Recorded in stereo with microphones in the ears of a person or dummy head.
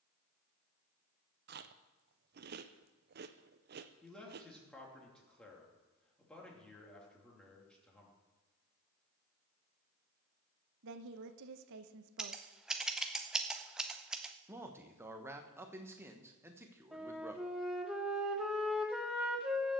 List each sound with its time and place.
1.5 s chewing: 50° right (ahead or behind), 0.6 m
4.0 s a man speaking: 5° left (ahead or behind), 3 m
10.8 s a woman speaking: 70° right (ahead or behind), 0.9 m
12.2 s scissors: 5° right (ahead or behind), 0.6 m
14.5 s a man speaking: 15° right (ahead or behind), 1.2 m
16.9 s a flute: 5° right (ahead or behind), 1.2 m